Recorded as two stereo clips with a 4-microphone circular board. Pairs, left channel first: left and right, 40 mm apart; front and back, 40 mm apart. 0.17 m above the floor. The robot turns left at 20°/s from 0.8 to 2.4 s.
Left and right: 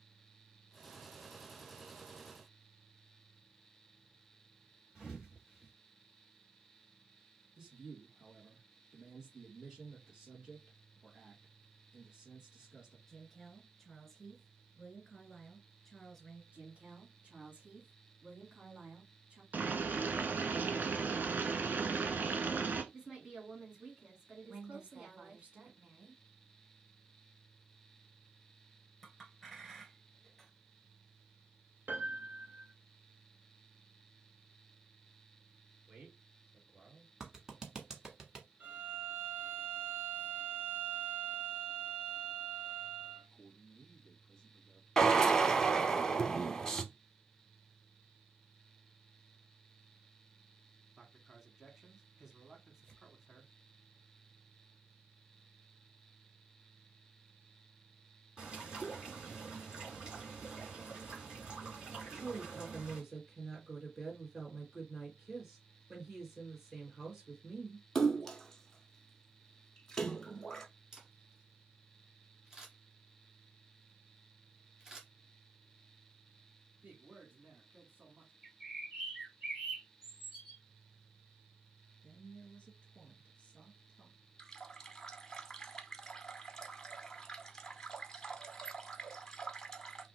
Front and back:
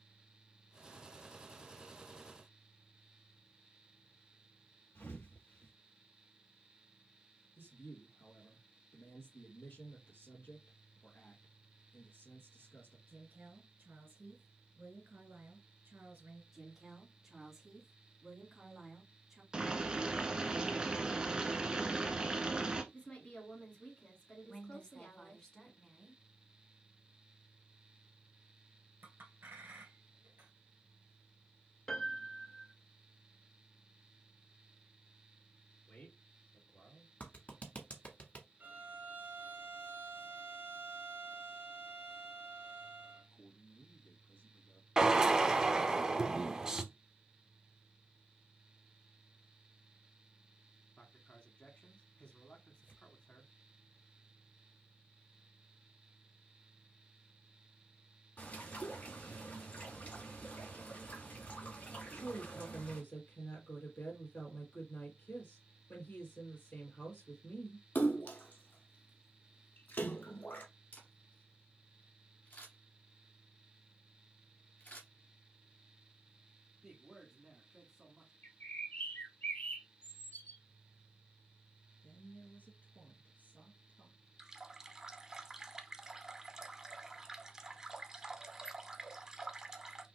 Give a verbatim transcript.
This view, however, demands the admission of the subject or act in the sense discussed above. Jim Kell, Charles Heath, William Carlisle, Charles Ring. Jim Kell, Charles Heath, William Carlisle, Charles. This might be a woman's weakness, but it is when closely allied. When does that fire start, Mary? Wait, the quarrel? Accordingly, they presently got... Doctor Carr's objections, his reluctance to part with her. Surely Papa knows I cannot go to bed without my goodnight kiss when he is in the same house with me. Big words in there, said so much. Then there was a torrent of soft talk.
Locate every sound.
5.0 s a thud: 5° right, 3 m
7.6 s a man speaking: 15° right, 3 m
13.1 s a woman speaking: straight behind, 2.5 m
16.5 s a woman speaking: 100° right, 1.8 m
19.5 s boiling: 115° right, 0.9 m
22.9 s a woman speaking: 30° right, 1.9 m
24.4 s a woman speaking: 60° right, 1.9 m
29.0 s a clink: straight behind, 2.5 m
31.9 s a piano: 75° right, 1.0 m
35.9 s a man speaking: 25° right, 2 m
37.2 s a clap: 20° right, 1.3 m
38.6 s a violin: 140° right, 1.3 m
43.3 s a man speaking: 10° left, 3 m
45.0 s a drill: 145° left, 0.7 m
51.0 s a man speaking: 10° right, 1.2 m
52.8 s tearing paper: 15° left, 1.7 m
58.4 s a bird: 25° right, 2.5 m
62.0 s a woman speaking: 5° right, 3 m
68.0 s a splash: 15° left, 0.7 m
70.9 s a camera shutter: 15° right, 2 m
76.8 s a man speaking: 105° right, 1.5 m
78.4 s a bird: 10° right, 2.5 m
82.0 s a woman speaking: 25° left, 3 m
84.4 s a running tap: 130° left, 0.8 m